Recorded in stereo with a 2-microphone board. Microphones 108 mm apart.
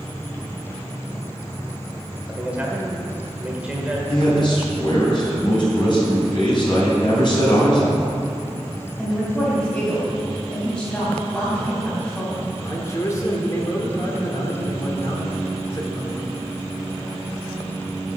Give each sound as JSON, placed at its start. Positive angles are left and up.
{"t": 2.3, "sound": "a man speaking", "side_deg": -10, "distance_m": 1.8}
{"t": 4.1, "sound": "a man speaking", "side_deg": 45, "distance_m": 3.5}
{"t": 9.0, "sound": "a woman speaking", "side_deg": 10, "distance_m": 3.0}
{"t": 12.6, "sound": "a man speaking", "side_deg": 30, "distance_m": 1.5}